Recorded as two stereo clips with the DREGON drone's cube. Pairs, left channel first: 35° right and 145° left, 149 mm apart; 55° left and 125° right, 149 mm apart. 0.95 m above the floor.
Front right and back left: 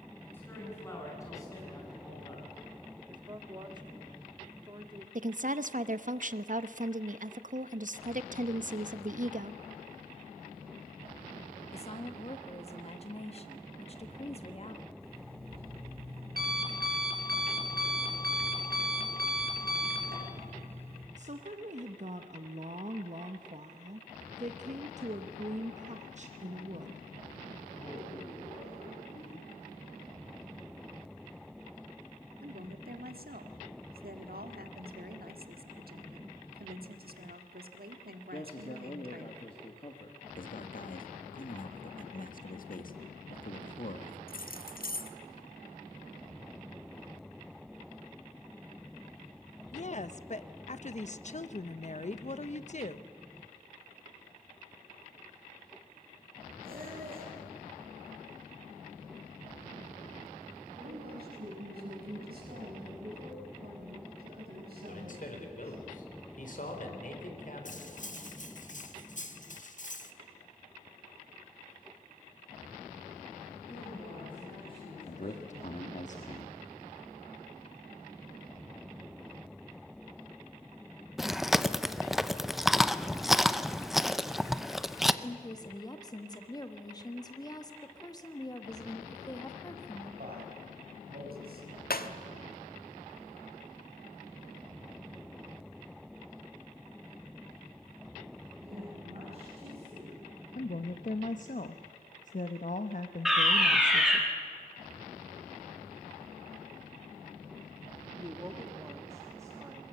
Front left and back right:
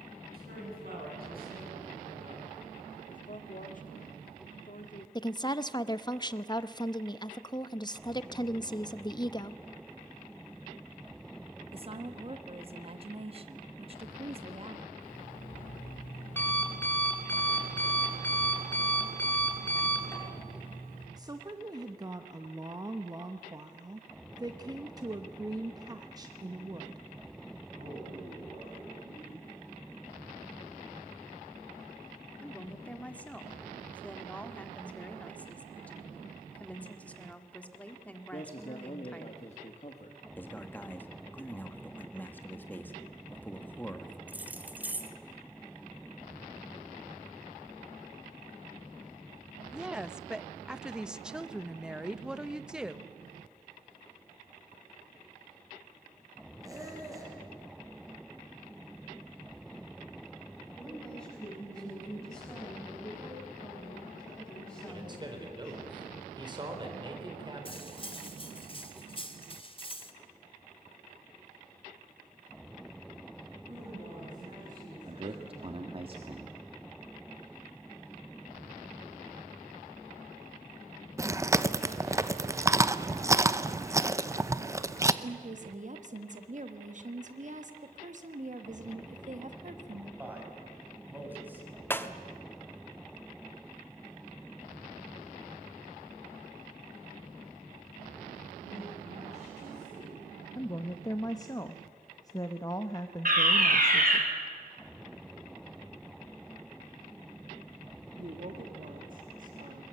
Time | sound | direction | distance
0.3 | a man speaking | 110° right | 8.5 m
3.1 | a woman speaking | 85° left | 1.8 m
5.2 | a woman speaking | 115° left | 0.7 m
11.7 | a woman speaking | 75° right | 1.5 m
15.0 | an alarm clock | 135° left | 7 m
21.2 | a woman speaking | 175° left | 0.9 m
27.8 | a man speaking | 100° right | 6.5 m
32.4 | a woman speaking | 135° left | 1.7 m
38.3 | a man speaking | 15° left | 1.6 m
40.4 | a man speaking | 20° right | 1.6 m
44.3 | keys jangling | 45° right | 0.9 m
49.7 | a woman speaking | 40° right | 0.6 m
56.6 | a squeak | 165° left | 5.5 m
60.8 | a woman speaking | 145° left | 5.5 m
64.9 | a man speaking | 65° right | 4 m
67.7 | cutlery clinking | straight ahead | 1.3 m
73.7 | a woman speaking | 90° right | 10 m
75.1 | a man speaking | 70° right | 1.3 m
81.2 | chewing | 130° right | 0.6 m
85.2 | a woman speaking | 95° right | 1.6 m
90.2 | a man speaking | 155° left | 5 m
91.9 | breaking glass | 20° right | 1.1 m
98.6 | a woman speaking | 165° right | 5.5 m
100.5 | a woman speaking | 10° right | 0.8 m
103.2 | a fire alarm | 125° right | 3.5 m
108.2 | a woman speaking | 145° right | 1.9 m